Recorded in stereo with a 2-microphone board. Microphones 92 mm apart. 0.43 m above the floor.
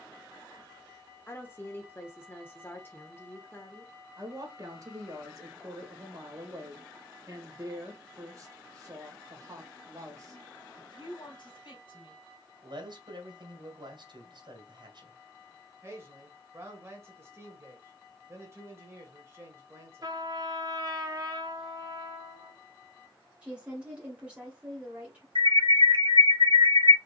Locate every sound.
1.3 s a woman speaking: 25° left (ahead or behind), 0.8 m
4.2 s a woman speaking: 40° right (ahead or behind), 2.0 m
10.8 s a woman speaking: 65° left (ahead or behind), 2.5 m
12.6 s a man speaking: 60° right (ahead or behind), 2.0 m
15.8 s a man speaking: 30° right (ahead or behind), 1.7 m
20.0 s a trumpet: 45° right (ahead or behind), 1.7 m
23.4 s a woman speaking: 15° right (ahead or behind), 1.9 m
25.4 s an alarm: 75° right (ahead or behind), 2 m